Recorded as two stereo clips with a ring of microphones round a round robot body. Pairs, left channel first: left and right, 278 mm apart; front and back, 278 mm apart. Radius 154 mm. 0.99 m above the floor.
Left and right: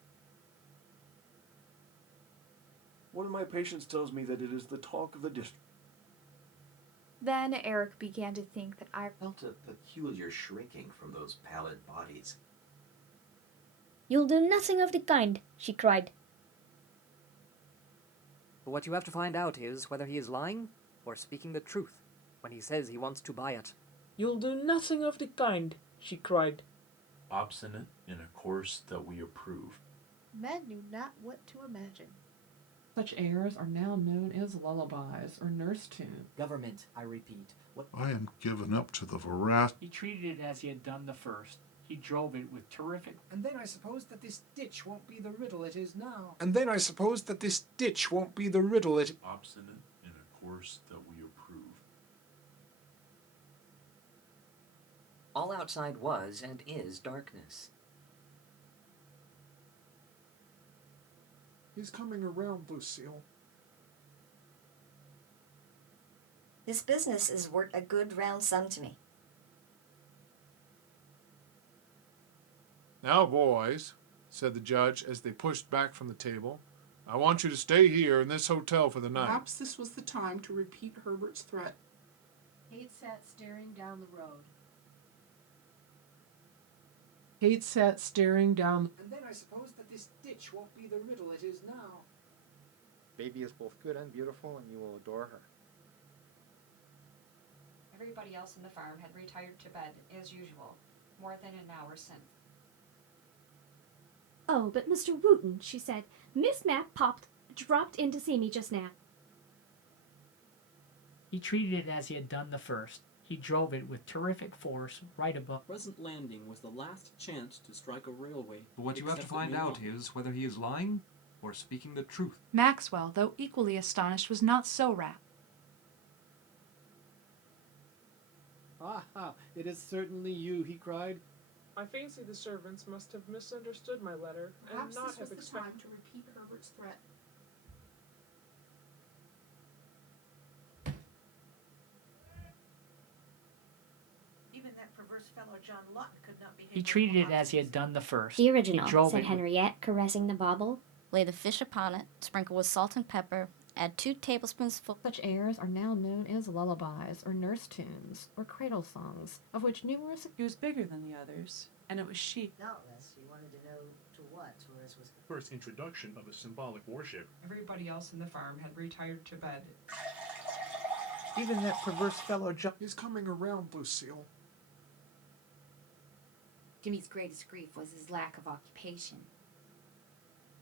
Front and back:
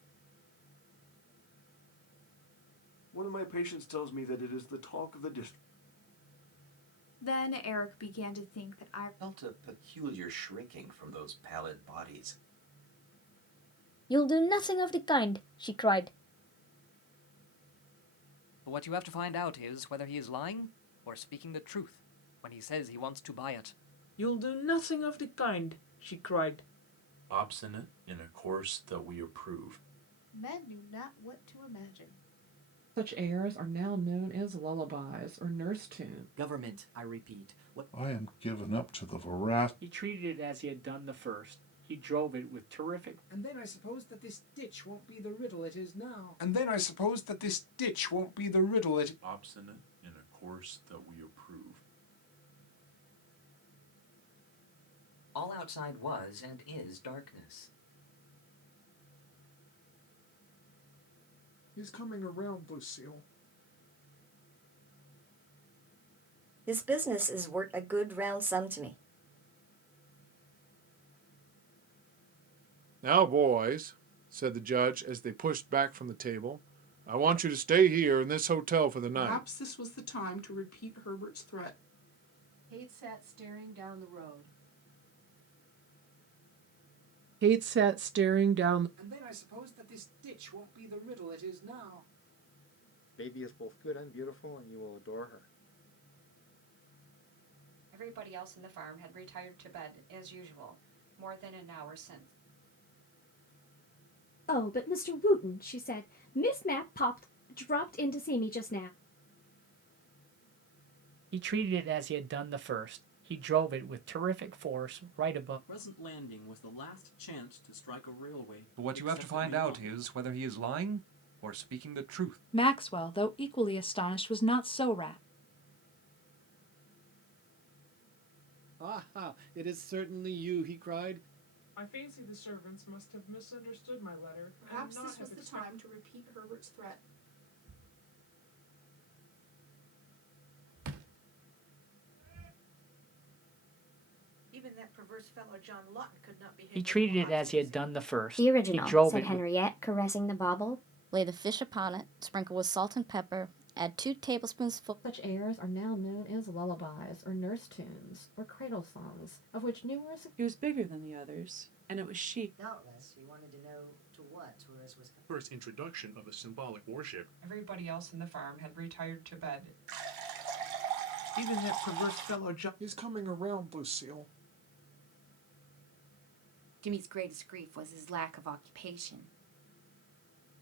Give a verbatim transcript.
One of my patients tells me that it is the talk of the district. Then Eric began to think that I felt a peculiar shrinking from those pallid bodies. You'll do nothing of the kind, she cried. What you have to find out is whether he is lying or speaking the truth when he says he wants to buy it. You'll do nothing of the kind, she cried. Obstinate in a course that we approve. Men knew not what to imagine. Such airs are now known as lullabies or nurse tunes. Government, I repeat. What I am given up to the veracity. He treated it as he had done the first. He drove it with terrific. And then I suppose that this ditch won't be the riddle it is now. And then I suppose that this ditch won't be the riddle it. Obstinate in a course that we approve. All outside was and is darkness. He's coming around, Lucille. This business is worth a good round sum to me. Now, boys, said the judge as they pushed back from the table, I want you to stay here in this hotel for the night. Perhaps this was the time to repeat Herbert's threat. Kate sat staring down the road. Kate sat staring down. And then I suppose that this ditch won't be the riddle it is now. Baby is both good and beautiful, and you will adore her. Everybody else in the farm had retired to bed, as usual, more than an hour since. Oh, but Mister Wooten, she said, Miss Mapp popped, dropped in to see me just now. He treated it as he had done the first. He drove it with terrific force right above. Present Landing was the last chance to strike a railway. But what you have to find out is whether he is lying or speaking the truth. Maxwell, though equally astonished, was not so rapt. Ah ha! It is certainly you, he cried. I fancy the servants must have misunderstood my letter. Perhaps and not this was have the expect- time to repeat Herbert's threat. Even that perverse fellow John Lawton could not behave. He treated it as he had done the first. The original, said Henriette, caressing the bauble. Lay the fish upon it, sprinkle with salt and pepper, add two tablespoonfuls. Such airs are now known as lullabies, or nurse tunes, or cradle songs, of which numerous... He was bigger than the others, and it was chic. Doubtless, he wanted to know to what Toulouse was... First introduction of a symbolic worship. Everybody else in the farm had retired to bed. Even that perverse fellow John... He's coming around, Lucille. Jimmy's greatest grief was his lack of occupation.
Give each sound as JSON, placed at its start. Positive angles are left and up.
{"t": 3.1, "sound": "a man speaking", "azimuth_deg": -20, "distance_m": 1.6}
{"t": 7.2, "sound": "a woman speaking", "azimuth_deg": -5, "distance_m": 1.1}
{"t": 9.2, "sound": "a man speaking", "azimuth_deg": -170, "distance_m": 2.5}
{"t": 14.1, "sound": "a woman speaking", "azimuth_deg": -55, "distance_m": 0.6}
{"t": 18.7, "sound": "a man speaking", "azimuth_deg": 10, "distance_m": 0.6}
{"t": 24.2, "sound": "a woman speaking", "azimuth_deg": 20, "distance_m": 0.8}
{"t": 27.3, "sound": "a man speaking", "azimuth_deg": -175, "distance_m": 1.6}
{"t": 30.3, "sound": "a woman speaking", "azimuth_deg": -5, "distance_m": 1.3}
{"t": 33.0, "sound": "a woman speaking", "azimuth_deg": -125, "distance_m": 1.2}
{"t": 36.4, "sound": "a man speaking", "azimuth_deg": -165, "distance_m": 1.0}
{"t": 37.9, "sound": "a man speaking", "azimuth_deg": 70, "distance_m": 0.7}
{"t": 39.8, "sound": "a man speaking", "azimuth_deg": -125, "distance_m": 1.8}
{"t": 43.3, "sound": "a man speaking", "azimuth_deg": -55, "distance_m": 1.6}
{"t": 46.4, "sound": "a man speaking", "azimuth_deg": 0, "distance_m": 0.9}
{"t": 49.2, "sound": "a man speaking", "azimuth_deg": -140, "distance_m": 1.7}
{"t": 55.4, "sound": "a man speaking", "azimuth_deg": 0, "distance_m": 2.0}
{"t": 61.8, "sound": "a woman speaking", "azimuth_deg": -35, "distance_m": 0.9}
{"t": 66.7, "sound": "a woman speaking", "azimuth_deg": -95, "distance_m": 1.8}
{"t": 73.0, "sound": "a man speaking", "azimuth_deg": -120, "distance_m": 0.7}
{"t": 79.1, "sound": "a woman speaking", "azimuth_deg": -40, "distance_m": 2.0}
{"t": 82.7, "sound": "a woman speaking", "azimuth_deg": -175, "distance_m": 3.0}
{"t": 87.4, "sound": "a woman speaking", "azimuth_deg": -125, "distance_m": 0.7}
{"t": 89.0, "sound": "a man speaking", "azimuth_deg": -155, "distance_m": 3.0}
{"t": 93.2, "sound": "a man speaking", "azimuth_deg": -45, "distance_m": 1.0}
{"t": 97.9, "sound": "a woman speaking", "azimuth_deg": -165, "distance_m": 3.0}
{"t": 104.5, "sound": "a woman speaking", "azimuth_deg": -55, "distance_m": 0.8}
{"t": 111.3, "sound": "a man speaking", "azimuth_deg": 135, "distance_m": 0.7}
{"t": 115.7, "sound": "a man speaking", "azimuth_deg": 20, "distance_m": 1.9}
{"t": 118.8, "sound": "a man speaking", "azimuth_deg": 135, "distance_m": 0.7}
{"t": 122.5, "sound": "a woman speaking", "azimuth_deg": -70, "distance_m": 1.0}
{"t": 128.8, "sound": "a man speaking", "azimuth_deg": -165, "distance_m": 0.6}
{"t": 131.8, "sound": "a woman speaking", "azimuth_deg": -15, "distance_m": 2.5}
{"t": 134.6, "sound": "a woman speaking", "azimuth_deg": -165, "distance_m": 2.0}
{"t": 137.7, "sound": "a thud", "azimuth_deg": -155, "distance_m": 1.0}
{"t": 144.5, "sound": "a woman speaking", "azimuth_deg": -135, "distance_m": 2.5}
{"t": 146.8, "sound": "a man speaking", "azimuth_deg": -85, "distance_m": 1.0}
{"t": 148.4, "sound": "a woman speaking", "azimuth_deg": -65, "distance_m": 0.8}
{"t": 151.1, "sound": "a woman speaking", "azimuth_deg": -105, "distance_m": 0.5}
{"t": 155.0, "sound": "a woman speaking", "azimuth_deg": 55, "distance_m": 0.5}
{"t": 160.4, "sound": "a woman speaking", "azimuth_deg": -115, "distance_m": 0.9}
{"t": 162.6, "sound": "a man speaking", "azimuth_deg": -145, "distance_m": 3.5}
{"t": 165.3, "sound": "a man speaking", "azimuth_deg": -175, "distance_m": 1.2}
{"t": 167.4, "sound": "a woman speaking", "azimuth_deg": -145, "distance_m": 3.5}
{"t": 169.9, "sound": "a running tap", "azimuth_deg": -175, "distance_m": 1.3}
{"t": 171.4, "sound": "a woman speaking", "azimuth_deg": 10, "distance_m": 1.1}
{"t": 172.8, "sound": "a woman speaking", "azimuth_deg": -115, "distance_m": 1.1}
{"t": 176.8, "sound": "a woman speaking", "azimuth_deg": -155, "distance_m": 1.2}